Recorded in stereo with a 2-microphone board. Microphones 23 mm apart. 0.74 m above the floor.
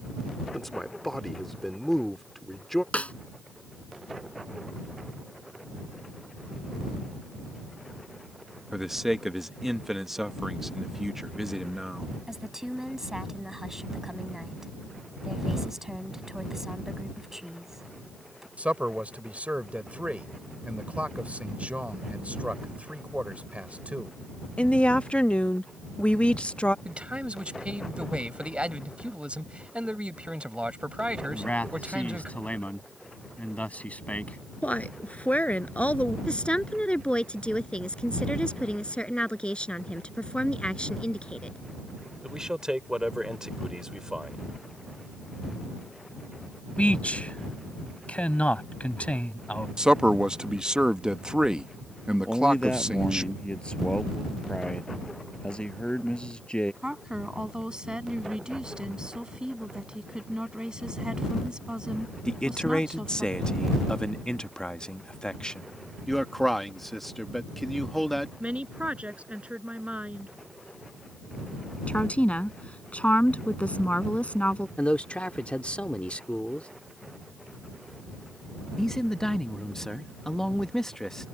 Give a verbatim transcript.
Once my body has been moved to rejoice. For the sake of his infinite sufferings in the future, visit him now. As the two men sat in the hush of the coming night, their faces turned toward the somber group of trees. Supper was to be served at three, and the clock of Saint Jean had struck three quarters past two. In the afternoon, we reached Stra- The times which paved the way for the advent of feudalism and the reappearance of large proprietors were times of Telemon, and thus he spake. Why, wherein all the... To stump another boy to do a thing is considered as putting a certain obligation on him to perform the action indicated. But we shall take whatever antiquities we find. Each cannot contain our... Supper was to be served at three, and the Only clock of Saint Jean... he had swelled with pride, as he heard Missus J. Parker, although sadly reduced and so feeble that he could not raise his head from his bosom, the iterated so satiety of an enterprising affection. You are crying, sister, but can you hold out? Many projects entered my mind. Troutina, charmed with this marvelous novel. And those Traffords had so many schools. He's in the dining room, sir, along with Mistress.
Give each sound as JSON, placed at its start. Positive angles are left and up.
{"t": 0.5, "sound": "a man speaking", "side_deg": 15}
{"t": 2.9, "sound": "a snare drum", "side_deg": 65}
{"t": 8.7, "sound": "a man speaking", "side_deg": -15}
{"t": 12.3, "sound": "a woman speaking", "side_deg": -15}
{"t": 18.6, "sound": "a man speaking", "side_deg": -75}
{"t": 24.6, "sound": "a woman speaking", "side_deg": 50}
{"t": 26.9, "sound": "a man speaking", "side_deg": -50}
{"t": 31.3, "sound": "a man speaking", "side_deg": 80}
{"t": 34.6, "sound": "a woman speaking", "side_deg": 80}
{"t": 36.3, "sound": "a woman speaking", "side_deg": 50}
{"t": 42.2, "sound": "a man speaking", "side_deg": -25}
{"t": 46.8, "sound": "a man speaking", "side_deg": 60}
{"t": 49.8, "sound": "a man speaking", "side_deg": -35}
{"t": 52.2, "sound": "a man speaking", "side_deg": 45}
{"t": 56.8, "sound": "a woman speaking", "side_deg": -30}
{"t": 62.2, "sound": "a man speaking", "side_deg": 35}
{"t": 66.1, "sound": "a man speaking", "side_deg": 10}
{"t": 68.4, "sound": "a woman speaking", "side_deg": -65}
{"t": 71.9, "sound": "a woman speaking", "side_deg": 70}
{"t": 74.8, "sound": "a man speaking", "side_deg": 60}
{"t": 78.8, "sound": "a man speaking", "side_deg": 20}